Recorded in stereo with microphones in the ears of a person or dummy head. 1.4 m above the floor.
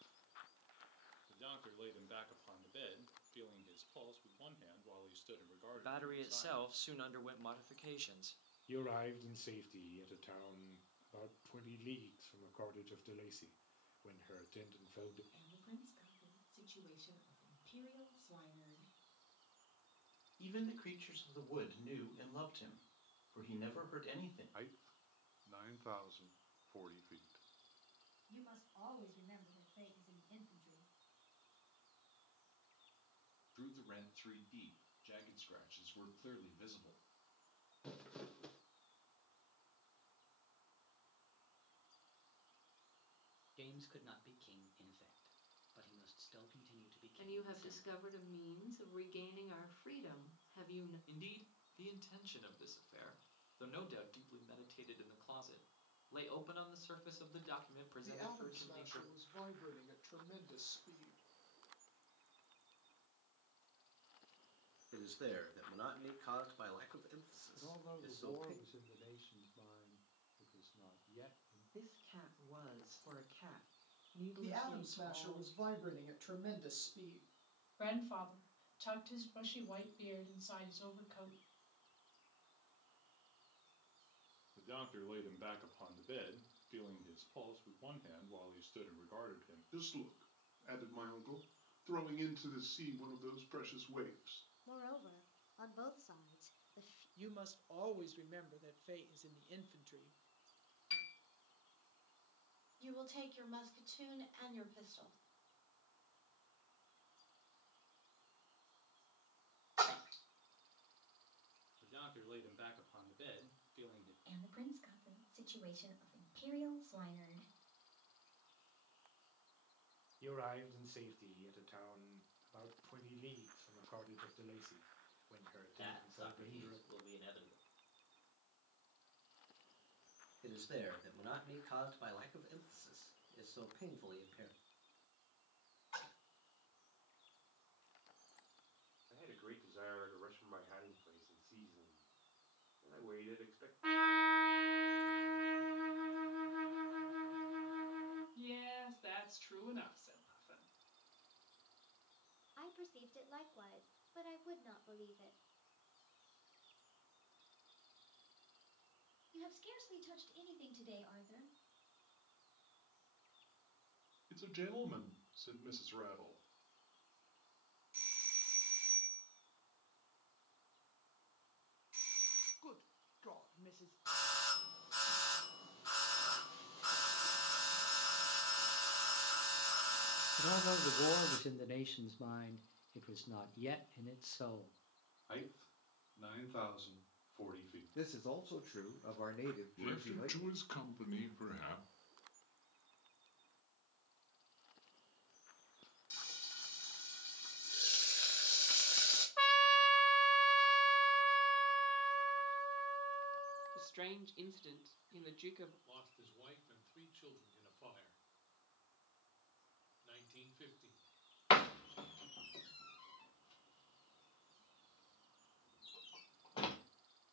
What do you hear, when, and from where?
1.3 s a man speaking: 35° right (ahead or behind), 0.8 m
5.8 s a man speaking: 75° right (ahead or behind), 0.6 m
8.7 s a man speaking: 35° left (ahead or behind), 0.5 m
15.3 s a woman speaking: 35° left (ahead or behind), 2.5 m
20.4 s a man speaking: 45° left (ahead or behind), 1.6 m
24.5 s a man speaking: 15° right (ahead or behind), 0.6 m
28.3 s a woman speaking: 35° right (ahead or behind), 2 m
33.5 s a man speaking: 75° left (ahead or behind), 1.0 m
37.8 s crumpling: 5° left (ahead or behind), 0.5 m
43.6 s a man speaking: centre (ahead or behind), 0.9 m
47.2 s a woman speaking: 85° left, 1.1 m
51.1 s a man speaking: 80° left, 1.1 m
58.0 s a woman speaking: 20° left (ahead or behind), 1.5 m
64.9 s a man speaking: 70° right (ahead or behind), 0.7 m
67.5 s a man speaking: 20° left (ahead or behind), 0.8 m
71.7 s a woman speaking: 15° right (ahead or behind), 1.2 m
74.4 s a woman speaking: 60° right (ahead or behind), 1.3 m
77.8 s a woman speaking: 25° left (ahead or behind), 2.5 m
84.6 s a man speaking: 10° right (ahead or behind), 0.8 m
89.7 s a man speaking: 10° right (ahead or behind), 1.9 m
94.7 s a woman speaking: 75° left (ahead or behind), 0.7 m
97.2 s a woman speaking: 35° right (ahead or behind), 0.7 m
100.9 s a piano: 30° left (ahead or behind), 2.5 m
102.8 s a woman speaking: 20° right (ahead or behind), 2.5 m
109.8 s a splash: 15° right (ahead or behind), 1.2 m
111.8 s a man speaking: 60° right (ahead or behind), 1.0 m
114.2 s a woman speaking: 15° right (ahead or behind), 2.5 m
120.2 s a man speaking: 10° right (ahead or behind), 0.9 m
125.8 s a man speaking: 35° left (ahead or behind), 1.1 m
130.4 s a man speaking: 50° right (ahead or behind), 1.5 m
135.9 s a splash: 30° left (ahead or behind), 2.5 m
139.1 s a man speaking: 25° right (ahead or behind), 1.7 m
143.8 s a trumpet: 5° right (ahead or behind), 0.9 m
148.3 s a woman speaking: 20° left (ahead or behind), 2.5 m
152.6 s a woman speaking: 10° left (ahead or behind), 1.0 m
159.3 s a woman speaking: 5° right (ahead or behind), 2.5 m
164.3 s a man speaking: 20° right (ahead or behind), 1.8 m
167.9 s a doorbell: 10° right (ahead or behind), 0.6 m
172.6 s a woman speaking: 35° left (ahead or behind), 0.6 m
174.1 s a doorbell: 15° left (ahead or behind), 0.9 m
180.4 s a man speaking: 45° left (ahead or behind), 0.5 m
185.3 s a man speaking: 30° left (ahead or behind), 1.6 m
187.9 s a man speaking: 45° left (ahead or behind), 0.6 m
189.8 s a man speaking: 65° left (ahead or behind), 0.8 m
196.1 s frying: 10° left (ahead or behind), 0.9 m
199.4 s a trumpet: 5° left (ahead or behind), 0.6 m
203.8 s a woman speaking: 25° right (ahead or behind), 0.7 m
205.8 s a man speaking: centre (ahead or behind), 2 m
211.5 s a door slam: 30° left (ahead or behind), 0.8 m